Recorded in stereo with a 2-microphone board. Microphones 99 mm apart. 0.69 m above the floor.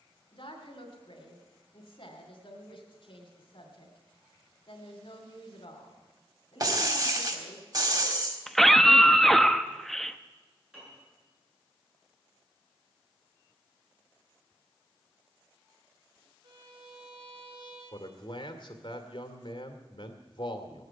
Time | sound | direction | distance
0.3 | a woman speaking | 55° left (ahead or behind) | 2.5 m
6.6 | breaking glass | 40° right (ahead or behind) | 1.9 m
8.5 | a scream | 5° left (ahead or behind) | 0.7 m
10.7 | a piano | 5° right (ahead or behind) | 9 m
16.4 | a violin | 55° right (ahead or behind) | 5 m
17.9 | a man speaking | 60° left (ahead or behind) | 2.0 m